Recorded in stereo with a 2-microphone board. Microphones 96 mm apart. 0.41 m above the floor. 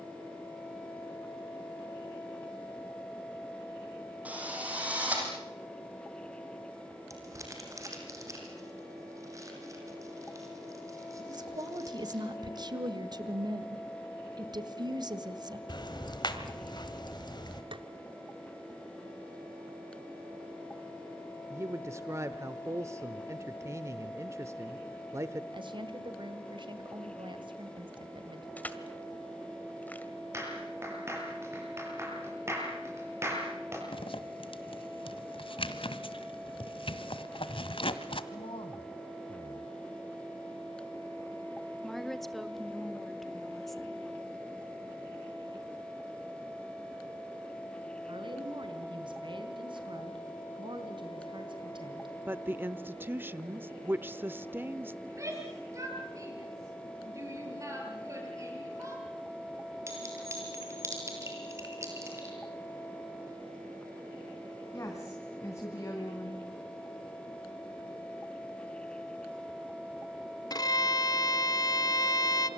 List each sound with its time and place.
4.2 s a drill: 15° right (ahead or behind), 7.5 m
7.1 s crumpling: 35° right (ahead or behind), 5.5 m
11.2 s a woman speaking: 50° right (ahead or behind), 1.8 m
15.7 s ticking: 50° left (ahead or behind), 2.5 m
17.7 s tapping: 60° right (ahead or behind), 0.9 m
21.5 s a man speaking: 30° right (ahead or behind), 1.0 m
25.5 s a woman speaking: 55° right (ahead or behind), 2 m
28.6 s crushing: 15° left (ahead or behind), 1.8 m
30.3 s a clap: 25° right (ahead or behind), 8 m
33.9 s a zipper: 65° left (ahead or behind), 1.5 m
38.3 s a man speaking: 70° left (ahead or behind), 3 m
41.8 s a woman speaking: centre (ahead or behind), 1.2 m
48.1 s a woman speaking: 55° right (ahead or behind), 4 m
52.2 s a woman speaking: 20° right (ahead or behind), 0.9 m
55.0 s a shout: 35° right (ahead or behind), 9 m
59.9 s a clink: 30° right (ahead or behind), 7 m
64.7 s a woman speaking: 30° left (ahead or behind), 3.5 m
70.5 s a violin: 40° left (ahead or behind), 1.3 m